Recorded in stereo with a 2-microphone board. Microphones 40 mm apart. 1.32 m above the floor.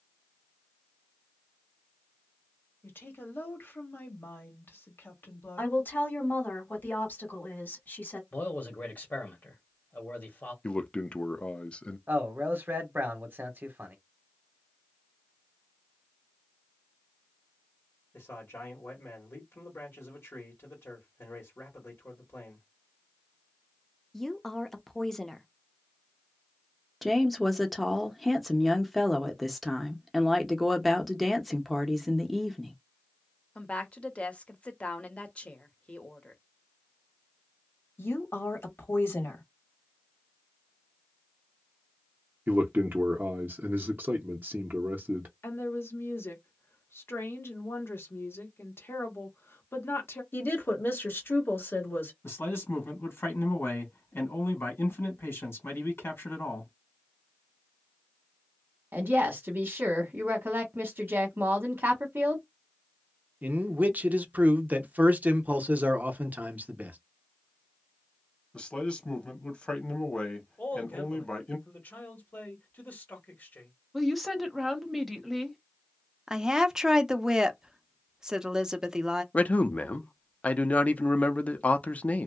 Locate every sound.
2.8 s a woman speaking: 65° left (ahead or behind), 1.6 m
5.6 s a woman speaking: 55° left (ahead or behind), 1.7 m
8.3 s a man speaking: 55° left (ahead or behind), 1.0 m
10.6 s a man speaking: 30° left (ahead or behind), 0.5 m
12.1 s a man speaking: 50° right (ahead or behind), 1.0 m
18.1 s a man speaking: 80° left, 1.4 m
24.1 s a woman speaking: 10° left (ahead or behind), 0.6 m
27.0 s a woman speaking: centre (ahead or behind), 0.6 m
33.5 s a woman speaking: 30° left (ahead or behind), 0.8 m
38.0 s a woman speaking: 85° left, 1.7 m
42.5 s a man speaking: 50° right (ahead or behind), 0.6 m
45.4 s a woman speaking: 80° left, 0.9 m
50.3 s a woman speaking: 70° left (ahead or behind), 1.5 m
52.2 s a man speaking: 80° left, 1.8 m
58.9 s a woman speaking: 60° right (ahead or behind), 0.8 m
63.4 s a man speaking: 40° right (ahead or behind), 0.6 m
68.5 s a man speaking: 30° left (ahead or behind), 1.1 m
70.6 s a man speaking: 50° left (ahead or behind), 1.4 m
73.9 s a woman speaking: centre (ahead or behind), 0.8 m
76.3 s a woman speaking: 15° right (ahead or behind), 0.6 m
79.3 s a man speaking: 35° left (ahead or behind), 0.5 m